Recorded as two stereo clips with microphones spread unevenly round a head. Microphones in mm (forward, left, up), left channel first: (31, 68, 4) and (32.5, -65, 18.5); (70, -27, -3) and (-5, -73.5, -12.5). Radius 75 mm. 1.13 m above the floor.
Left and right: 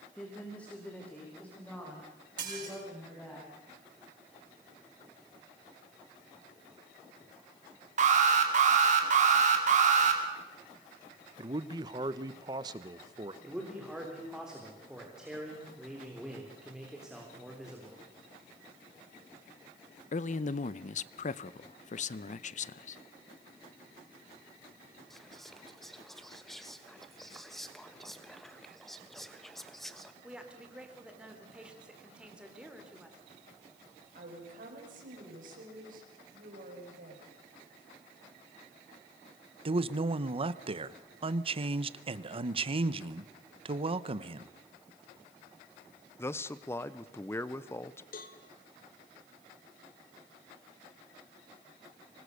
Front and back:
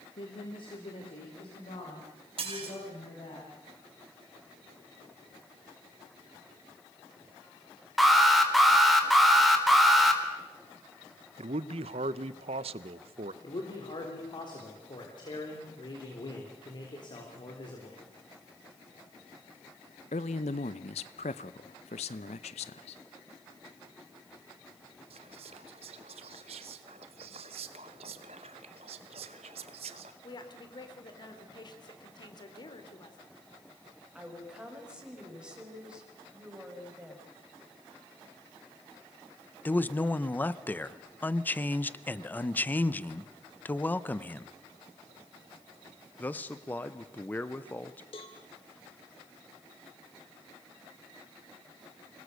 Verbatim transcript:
His impossibility was gone, he was loving her back. It would be hardly possible for it would be hardly possible for a tearing, raging wind to make itself more visible. Early in the morning is preferable for summer exercise. We ought to be grateful that none of the patients it contains are dearer to us. I will come and see you as soon as you are in bed. There was no one left there, unchanged and unchanging, to welcome him. Thus supplied with the wherewithal to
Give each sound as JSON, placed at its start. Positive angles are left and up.
{"t": 0.2, "sound": "a woman speaking", "azimuth_deg": 10, "distance_m": 2.5}
{"t": 2.4, "sound": "dishes clattering", "azimuth_deg": -135, "distance_m": 6.5}
{"t": 8.0, "sound": "an alarm", "azimuth_deg": -60, "distance_m": 3.5}
{"t": 11.4, "sound": "a man speaking", "azimuth_deg": -155, "distance_m": 0.8}
{"t": 13.4, "sound": "a man speaking", "azimuth_deg": -5, "distance_m": 3.5}
{"t": 20.1, "sound": "a man speaking", "azimuth_deg": 60, "distance_m": 0.7}
{"t": 25.1, "sound": "whispering", "azimuth_deg": 180, "distance_m": 1.1}
{"t": 30.2, "sound": "a woman speaking", "azimuth_deg": -5, "distance_m": 3.5}
{"t": 34.1, "sound": "a woman speaking", "azimuth_deg": -70, "distance_m": 5.5}
{"t": 39.6, "sound": "a man speaking", "azimuth_deg": -40, "distance_m": 1.0}
{"t": 46.2, "sound": "a man speaking", "azimuth_deg": 100, "distance_m": 0.7}
{"t": 48.1, "sound": "a cowbell", "azimuth_deg": 70, "distance_m": 1.9}